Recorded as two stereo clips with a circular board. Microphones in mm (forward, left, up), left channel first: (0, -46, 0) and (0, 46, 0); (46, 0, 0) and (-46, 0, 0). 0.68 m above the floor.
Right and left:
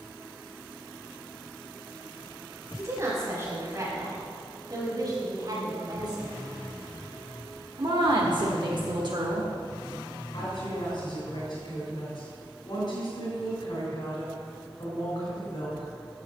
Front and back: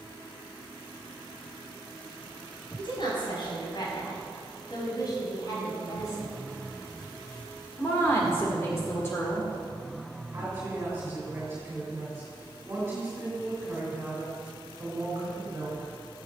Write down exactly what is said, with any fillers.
He did not especially regret that, though he wished that he hadn't been medicine. Come on, said the biggest little turtle. Add three ounces of grated coconuts, one teaspoonful of curry powder, and one cup of milk,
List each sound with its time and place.
2.8 s a woman speaking: 30° left, 4.5 m; by 6.3 s 55° left, 4 m
7.8 s a woman speaking: 60° left, 1.6 m
10.3 s a woman speaking: 120° right, 3.5 m